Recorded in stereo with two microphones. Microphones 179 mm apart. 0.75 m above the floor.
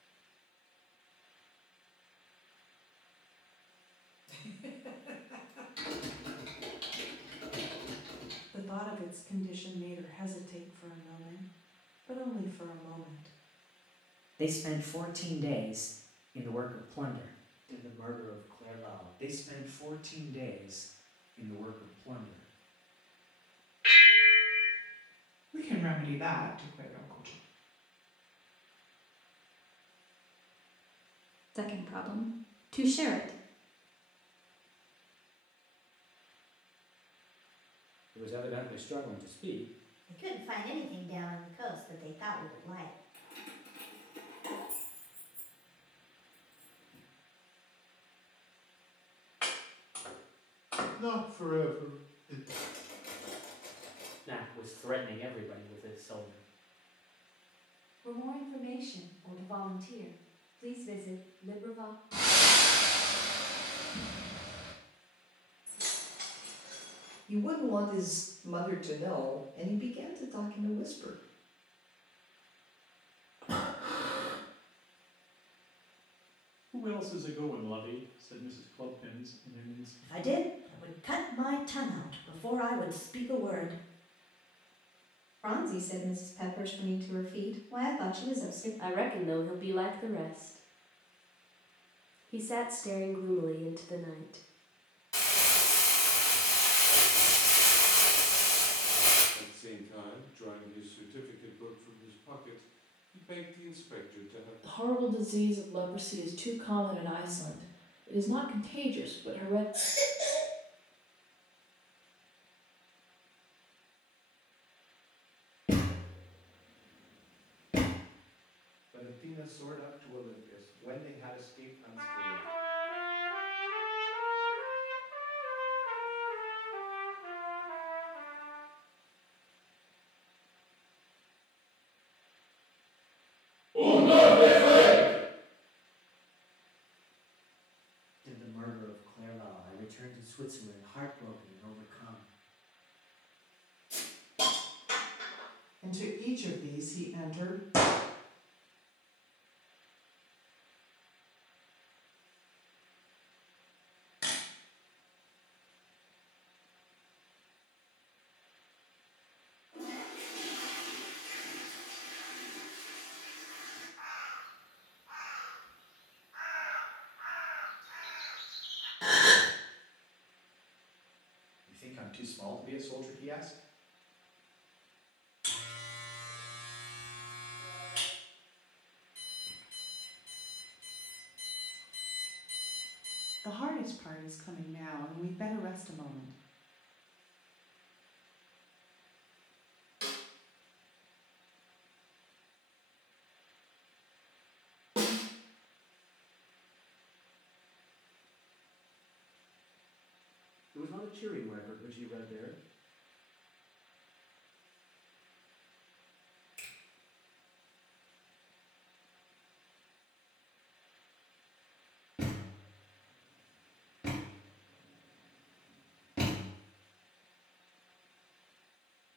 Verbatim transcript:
The thought of its condition made her hesitate for a moment, but only for a moment. They spent fourteen days in the work of plunder. In the murder of Claire Lau. They spent fourteen days in the work of plunder. We can remedy that, declared Uncle John. Second problem, to share it. He was evidently struggling to speak. They couldn't find anything down on the coast that they thought we would like. Not forever. Knack was threatening everybody with his silver. For more information or to volunteer, please visit LibriVox. He wouldn't want his mother to know, and he began to talk in a whisper. Who else is a-going, Lovey? Said Missus Clubpins in an instant. If I did, I would cut my tongue out before I would speak a word. Phronsie, said Missus Pepper, springing to her feet. Why, I thought she was upset. I reckon, though, he'll be like the rest. He sat staring gloomily into the night. At the same time, drawing his certificate book from his pocket, he begged the inspector to have... The horrible disease of leprosy is too common in Iceland. It is not contagious, but hereditary. Valentina soared up to Olympus when they had escaped unscathed. In the murder of Claire Lau, I returned to Switzerland heartbroken and overcome. Into each of these he entered. I'm too small to be a soldier, he asked. The hardest part is coming now, and we'd better rest a moment. It was not a cheering record which he read there.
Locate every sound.
4.3 s a giggle: 25° left (ahead or behind), 0.8 m
5.8 s typing on a keyboard: 30° right (ahead or behind), 1.0 m
8.5 s a woman speaking: 10° left (ahead or behind), 0.8 m
14.4 s a man speaking: 15° right (ahead or behind), 0.6 m
17.7 s a man speaking: 40° right (ahead or behind), 1.0 m
19.2 s a man speaking: 50° right (ahead or behind), 0.8 m
23.8 s a bell: 5° right (ahead or behind), 1.2 m
25.5 s a woman speaking: 10° right (ahead or behind), 1.4 m
31.6 s a woman speaking: centre (ahead or behind), 0.6 m
38.1 s a man speaking: 30° right (ahead or behind), 0.5 m
40.1 s a woman speaking: 25° left (ahead or behind), 1.6 m
43.1 s keys jangling: 55° left (ahead or behind), 1.6 m
49.4 s chopping: 10° left (ahead or behind), 1.7 m
51.0 s a man speaking: centre (ahead or behind), 1.4 m
52.5 s a drawer: 55° left (ahead or behind), 0.5 m
54.3 s a man speaking: 10° left (ahead or behind), 0.7 m
58.0 s a woman speaking: 30° left (ahead or behind), 1.5 m
62.1 s breathing: 25° left (ahead or behind), 1.1 m
65.7 s keys jangling: 65° right (ahead or behind), 0.6 m
67.3 s a woman speaking: 40° right (ahead or behind), 1.2 m
73.4 s breathing: 5° left (ahead or behind), 0.9 m
76.7 s a man speaking: 20° right (ahead or behind), 0.9 m
80.0 s a woman speaking: 25° left (ahead or behind), 0.8 m
85.4 s a woman speaking: 10° left (ahead or behind), 1.6 m
88.8 s a woman speaking: 15° right (ahead or behind), 0.6 m
95.1 s crumpling: 20° left (ahead or behind), 0.6 m
99.3 s a man speaking: 25° left (ahead or behind), 0.9 m
104.6 s a woman speaking: 40° right (ahead or behind), 0.9 m
109.7 s a baby crying: 35° left (ahead or behind), 1.4 m
115.7 s a thud: 55° left (ahead or behind), 0.9 m
118.9 s a man speaking: 30° left (ahead or behind), 1.4 m
122.0 s a trumpet: 35° left (ahead or behind), 0.8 m
133.8 s a shout: 30° right (ahead or behind), 0.5 m
138.2 s a man speaking: 10° right (ahead or behind), 1.1 m
143.9 s a hiss: 40° left (ahead or behind), 1.3 m
145.8 s a woman speaking: 45° right (ahead or behind), 1.2 m
147.7 s a gunshot: 15° left (ahead or behind), 0.7 m
154.2 s a camera shutter: 75° left (ahead or behind), 0.6 m
159.7 s a toilet flushing: 40° left (ahead or behind), 1.3 m
164.0 s a bird: 10° left (ahead or behind), 1.7 m
169.0 s a gasp: centre (ahead or behind), 0.6 m
171.7 s a man speaking: 5° right (ahead or behind), 0.9 m
175.4 s a buzzer: 50° left (ahead or behind), 1.4 m
179.2 s an alarm clock: 20° right (ahead or behind), 0.8 m
183.4 s a woman speaking: 5° left (ahead or behind), 0.5 m
190.0 s a snare drum: 65° right (ahead or behind), 0.9 m
195.0 s a snare drum: 35° right (ahead or behind), 0.7 m
200.7 s a man speaking: 5° right (ahead or behind), 0.7 m
206.6 s a finger snap: 25° right (ahead or behind), 1.2 m
212.2 s a thud: 5° left (ahead or behind), 1.4 m